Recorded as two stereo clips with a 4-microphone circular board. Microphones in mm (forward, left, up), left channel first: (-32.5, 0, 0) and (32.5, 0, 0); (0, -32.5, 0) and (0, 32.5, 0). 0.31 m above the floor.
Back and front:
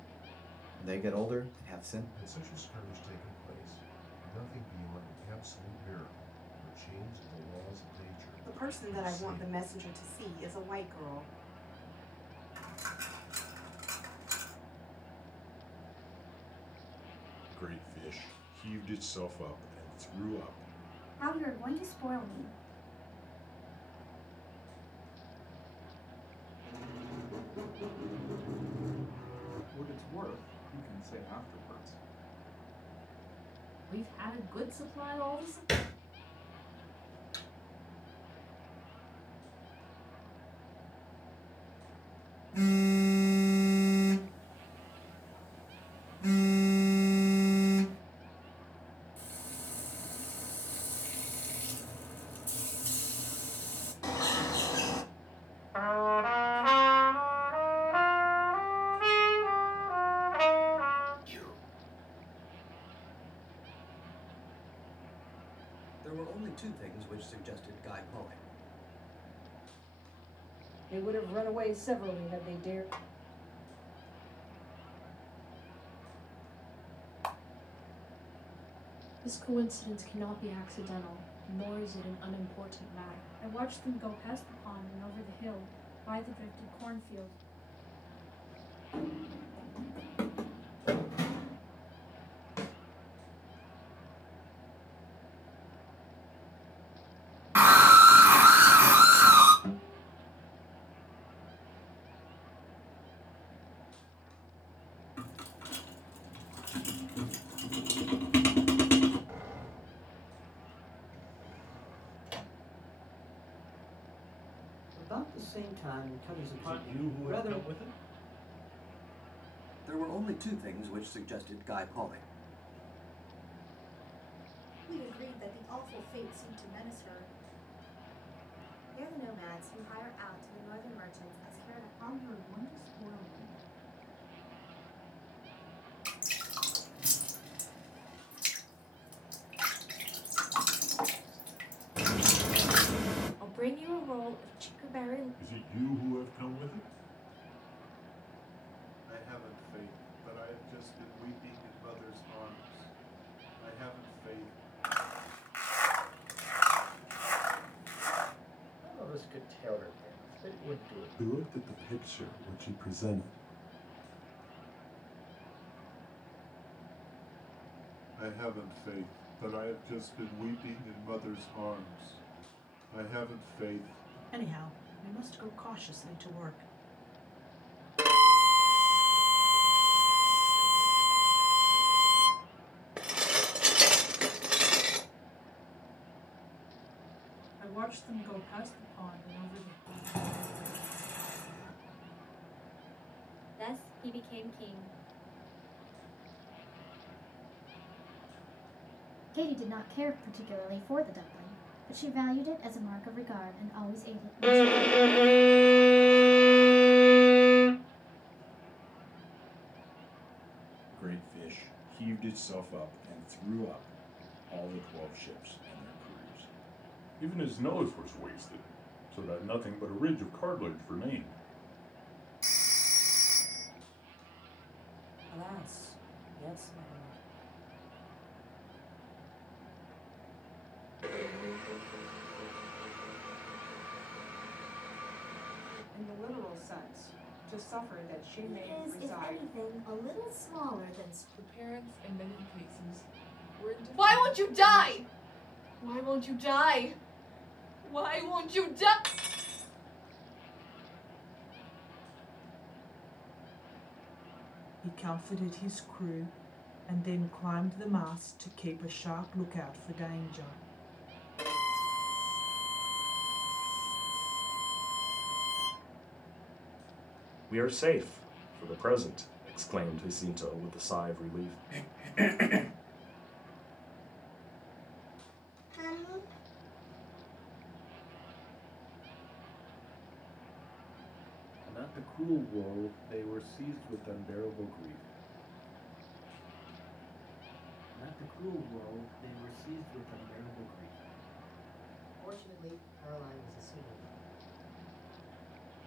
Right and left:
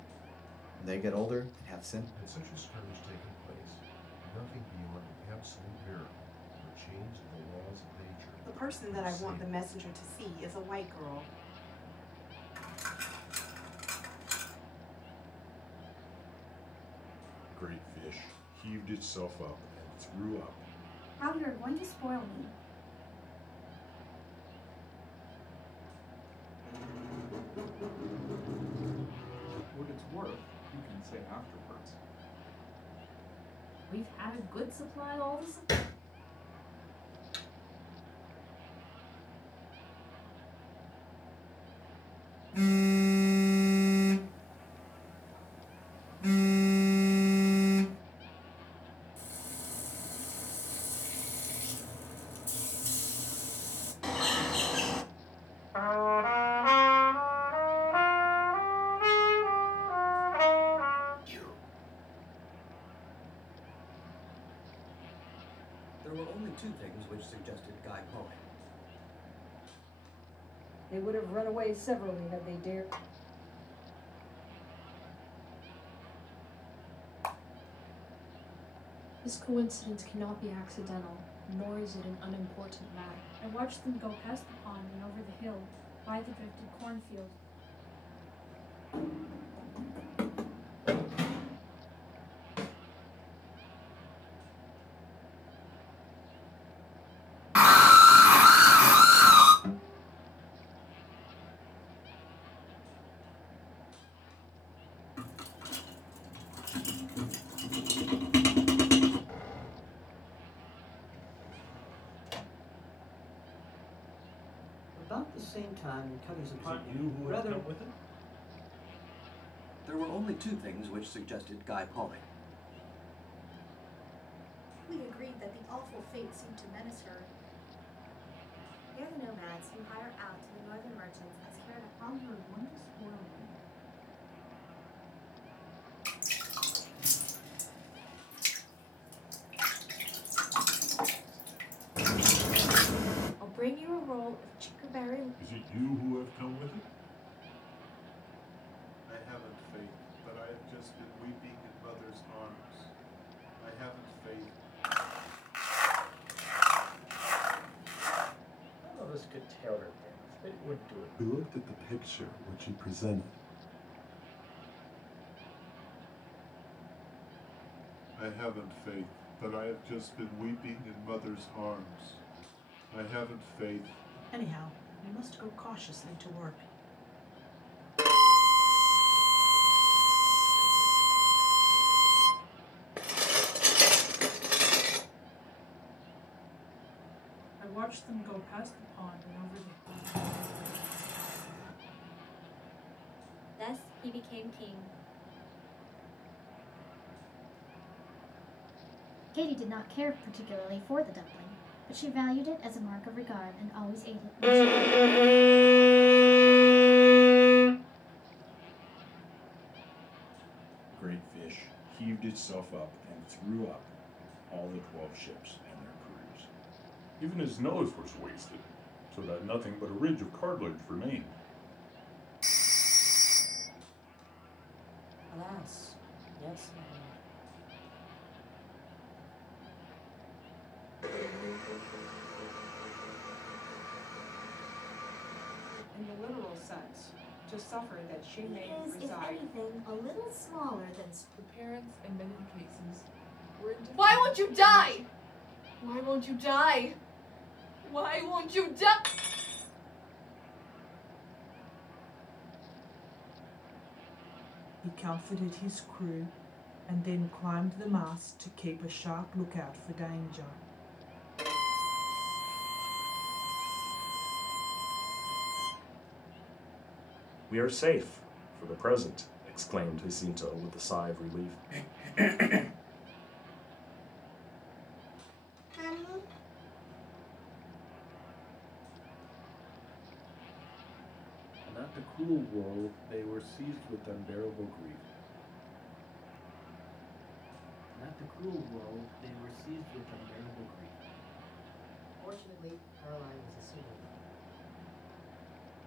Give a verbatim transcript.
When they get older and have sin. Had such a skirmish taken place, nothing beyond an absolute miracle would change the laws of nature. The person that I want the messenger to see is a white girl. Great fish heaved itself up and threw up. How you're going to spoil me. What it's worth, you can say afterwards. We've had a good supply all the supply. There were only two things which suggested Guy Poe. They would have run away severally had they dared. This coincidence cannot be accidental, nor is it an unimportant matter. I watched them go past the pond and over the hill, by the drifted cornfield. About the same time in Cuddy's apartment, you who rather with him? There were only two things which suggested Guy Poe. We agreed that the awful fate seemed to menace her. They're the nomads who hire out to the northern merchants as caravans. How you're going to spoil me. Bring you a roll of chickerberry. Is it you who have come with it? I haven't faith, but I have just been weeping in mother's arms. I haven't faith. None of us could tell her things, but it wouldn't do it. We looked at the picture which he presented. I haven't faith, but I have just been weeping in mother's arms. I haven't faith. Anyhow, we must go cautiously to work. I watched them go past the pond and over the pond. Thus he became king. Katie did not care particularly for the dumpling, but she valued it as a mark of regard and always ate it. Great fish heaved itself up and threw up all the twelve ships and their crews. Even his nose was wasted, so that nothing but a ridge of cartilage remained. Alas, yes, my lord. In the literal sense, to suffer that she may is, reside. If anything, a little smaller than the parents in many cases were. Why won't you die? Why won't you die? Why won't you die? He comforted his crew and then climbed the mast to keep a sharp lookout for danger. We are safe, for the present, exclaimed Jacinto with a sigh of relief. And at the cruel woe, they were seized with unbearable grief. And at the cruel woe, they were seized with unbearable grief. Fortunately, Caroline was a single woman.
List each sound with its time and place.
0.8 s a man speaking: 10° right, 1.3 m
2.1 s a man speaking: 150° right, 3 m
8.4 s a woman speaking: 10° left, 2 m
12.6 s a dropped coin: 5° left, 2 m
17.5 s a man speaking: 90° left, 1.2 m
21.2 s a woman speaking: 135° right, 2.5 m
26.6 s a squeak: 25° right, 2 m
29.7 s a man speaking: 170° right, 2 m
33.9 s a woman speaking: 30° right, 2 m
35.7 s a thud: 95° right, 1.0 m
37.3 s a thud: 175° left, 1.8 m
42.5 s a phone buzzing: 145° right, 2.5 m
49.2 s frying: 130° right, 1.0 m
54.0 s a bird: 175° right, 0.7 m
55.7 s a trumpet: 95° right, 1.4 m
61.3 s whispering: 140° right, 1.0 m
66.0 s a man speaking: 100° right, 1.6 m
70.9 s a woman speaking: 55° right, 1.4 m
72.9 s a snare drum: 125° right, 0.9 m
77.2 s a camera shutter: 105° right, 1.4 m
79.2 s a woman speaking: 165° right, 1.8 m
83.4 s a woman speaking: 150° right, 2.5 m
88.9 s running footsteps: 105° right, 0.9 m; by 91.6 s 175° right, 2.0 m
92.6 s a snare drum: 155° right, 3 m
97.5 s a scream: 20° left, 2 m
99.6 s a guitar: 160° right, 2.5 m
105.2 s a rattle: 130° right, 1.2 m
109.3 s a sliding door: 35° right, 0.9 m
112.3 s a microwave: 5° left, 0.7 m
115.0 s a man speaking: 15° right, 2 m
116.6 s a man speaking: 45° left, 1.2 m
119.9 s a man speaking: 15° left, 1.8 m
124.9 s a woman speaking: straight behind, 2.5 m
128.9 s a woman speaking: 155° right, 2.5 m
132.0 s a woman speaking: 25° right, 2.5 m
136.1 s dripping: 50° right, 1.3 m
142.0 s a hiss: 85° right, 1.2 m
143.4 s a woman speaking: 60° right, 1.3 m
145.4 s a man speaking: 150° right, 2.5 m
149.1 s a man speaking: straight ahead, 1.9 m
154.8 s a zipper: 160° left, 1.0 m
158.8 s a man speaking: 15° right, 1.7 m
161.2 s a man speaking: 155° right, 2.5 m
168.2 s a man speaking: 5° left, 2.5 m
174.3 s a woman speaking: 25° right, 1.8 m
178.0 s a violin: 45° left, 0.5 m
183.0 s dishes clattering: 50° left, 0.6 m
187.6 s a woman speaking: 140° right, 2.5 m
189.9 s keys jangling: 145° left, 0.8 m
193.6 s a woman speaking: 165° right, 1.1 m
199.3 s a woman speaking: 15° left, 1.8 m
204.4 s a violin: 120° right, 0.5 m
210.9 s a man speaking: 25° left, 2 m
217.2 s a man speaking: straight behind, 1.0 m
222.4 s a phone ringing: 170° right, 1.4 m
225.3 s a woman speaking: 30° left, 1.1 m
231.0 s a blender: 55° right, 1.1 m
235.9 s a woman speaking: 5° right, 2.0 m
238.4 s a woman speaking: 15° left, 2 m
241.4 s a woman speaking: 130° left, 0.9 m
244.0 s a shout: 130° right, 1.2 m
249.0 s cutlery clinking: 50° right, 0.6 m
254.8 s a woman speaking: 135° left, 1.0 m
261.4 s a violin: 175° right, 1.4 m
267.5 s a man speaking: 30° right, 1.0 m
271.7 s throat clearing: 145° left, 1.6 m
275.7 s a child speaking: straight behind, 2.5 m
281.7 s a man speaking: 175° right, 1.2 m
287.9 s a man speaking: 170° right, 2.5 m
292.2 s a man speaking: 150° right, 3 m